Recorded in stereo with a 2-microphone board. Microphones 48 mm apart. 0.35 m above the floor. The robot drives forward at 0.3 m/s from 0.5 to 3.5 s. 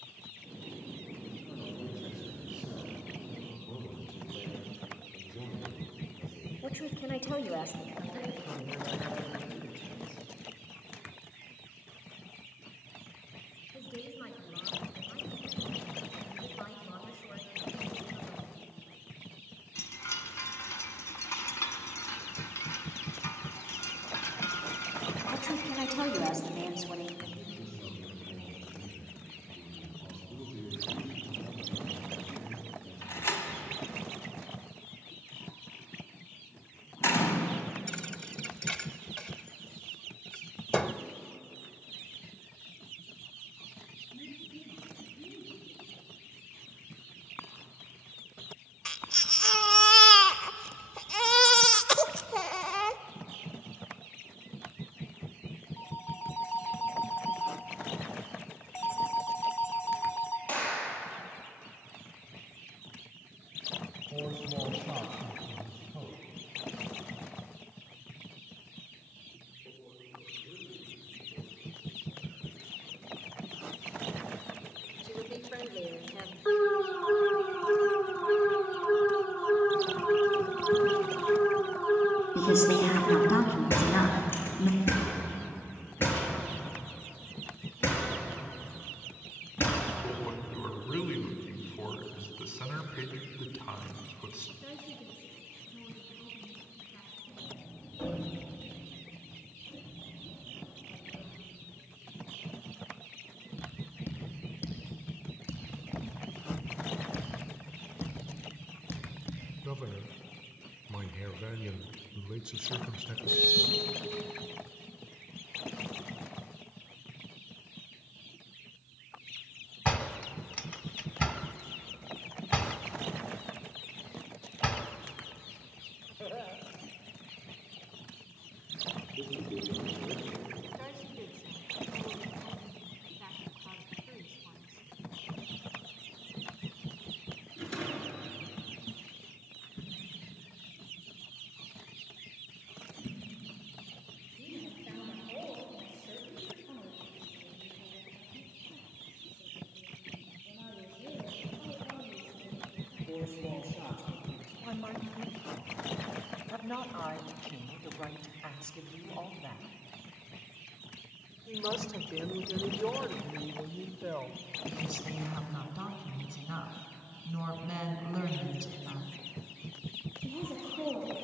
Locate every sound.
1.4 s a man speaking: 65° left (ahead or behind), 9.5 m; by 6.5 s 70° left (ahead or behind), 9.5 m
6.6 s a woman speaking: 45° left (ahead or behind), 1.2 m
8.0 s a man speaking: 20° right (ahead or behind), 6 m
13.7 s a woman speaking: 45° left (ahead or behind), 3.5 m
19.8 s a chime: 80° left, 0.9 m
25.3 s a woman speaking: 10° left (ahead or behind), 3 m
27.2 s a man speaking: 20° left (ahead or behind), 9.5 m
33.0 s a door slam: 65° left (ahead or behind), 2 m
37.9 s a thud: 20° left (ahead or behind), 0.7 m
44.1 s a woman speaking: 35° left (ahead or behind), 8 m
47.4 s a chime: 50° left (ahead or behind), 1.1 m
48.9 s a baby crying: 15° left (ahead or behind), 0.5 m
55.8 s a phone ringing: 60° left (ahead or behind), 1.8 m
60.5 s a clap: 35° left (ahead or behind), 6.5 m
64.1 s a man speaking: 10° right (ahead or behind), 2.5 m
69.6 s a man speaking: 65° left (ahead or behind), 7.5 m
75.0 s a woman speaking: 5° left (ahead or behind), 1.5 m
76.5 s an alarm: 25° left (ahead or behind), 0.9 m
82.3 s a woman speaking: 70° left (ahead or behind), 4 m
83.7 s a door slam: 50° left (ahead or behind), 5.5 m
90.0 s a man speaking: 50° left (ahead or behind), 2.5 m
94.6 s a woman speaking: 40° left (ahead or behind), 5 m
97.3 s a sliding door: 75° left (ahead or behind), 9.5 m
103.6 s tapping: 50° left (ahead or behind), 4 m
109.6 s a man speaking: 15° right (ahead or behind), 1.0 m
113.3 s a car horn: 75° left (ahead or behind), 2 m
119.8 s a door slam: 30° left (ahead or behind), 1.4 m
126.2 s laughter: 25° left (ahead or behind), 1.1 m
129.1 s a man speaking: 10° left (ahead or behind), 5.5 m
130.8 s a woman speaking: 20° right (ahead or behind), 1.3 m
137.6 s a rattle: 15° left (ahead or behind), 6 m
139.8 s a whoosh: 75° left (ahead or behind), 3 m
144.4 s a woman speaking: 10° right (ahead or behind), 6.5 m
146.7 s a woman speaking: 80° left, 7.5 m
153.1 s a man speaking: 65° left (ahead or behind), 5.5 m
154.6 s a woman speaking: 20° left (ahead or behind), 1.6 m
161.5 s a woman speaking: 10° right (ahead or behind), 1.1 m
164.7 s a woman speaking: 15° right (ahead or behind), 3 m
170.2 s a woman speaking: 30° left (ahead or behind), 8 m